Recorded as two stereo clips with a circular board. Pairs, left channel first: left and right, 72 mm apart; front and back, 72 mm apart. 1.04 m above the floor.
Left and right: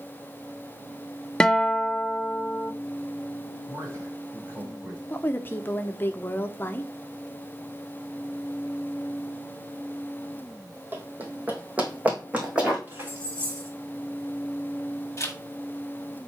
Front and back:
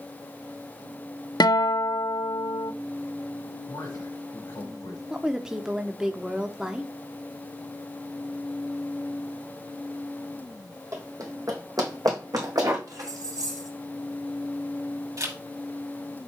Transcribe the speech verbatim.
What were the people in the big world like?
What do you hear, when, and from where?
1.4 s a guitar: 10° left, 0.5 m
3.7 s a man speaking: 35° right, 4.5 m
5.1 s a woman speaking: 110° left, 0.7 m
10.9 s running footsteps: 145° right, 2 m; by 12.8 s 165° right, 3 m
12.9 s keys jangling: 150° right, 3.5 m
15.2 s a zipper: 140° left, 1.8 m